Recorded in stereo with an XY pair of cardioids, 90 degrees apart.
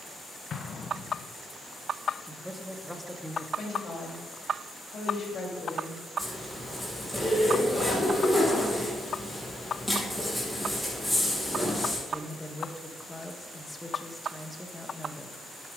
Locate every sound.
0.5 s an explosion: 55° left, 1.8 m
2.3 s a man speaking: straight ahead, 2.0 m
3.6 s a woman speaking: 50° left, 6 m
6.2 s a zipper: 5° left, 6.5 m
12.1 s a woman speaking: 15° left, 2 m